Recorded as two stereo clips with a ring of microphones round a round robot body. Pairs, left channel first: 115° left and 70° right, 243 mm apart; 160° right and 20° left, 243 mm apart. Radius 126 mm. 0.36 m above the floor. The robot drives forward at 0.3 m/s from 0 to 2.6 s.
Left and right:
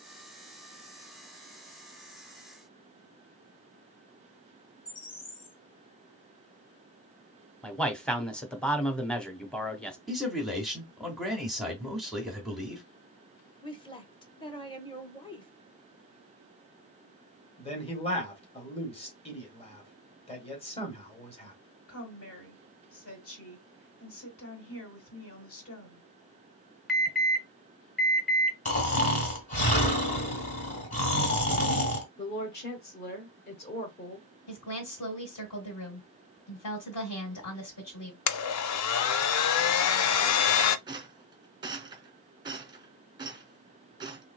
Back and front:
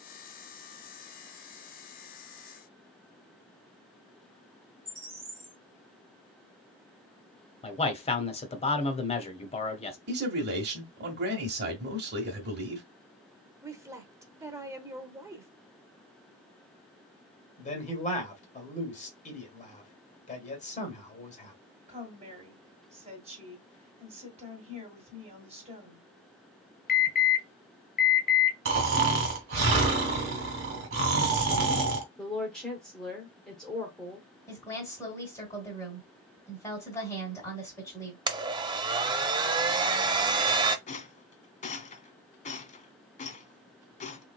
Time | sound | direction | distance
4.8 | a bird | 100° left | 2 m
7.6 | a man speaking | 165° right | 0.9 m
10.1 | a man speaking | 20° left | 1.1 m
13.6 | a woman speaking | 80° left | 0.9 m
17.6 | a man speaking | 165° left | 1.7 m
21.9 | a woman speaking | 85° left | 2.5 m
26.9 | an alarm | 155° right | 1.3 m
28.6 | snoring | 60° left | 1.7 m
32.2 | a woman speaking | 115° left | 1.3 m
34.5 | a woman speaking | 130° left | 2.5 m
38.3 | a blender | 95° left | 0.5 m
40.9 | a rattle | 125° right | 0.8 m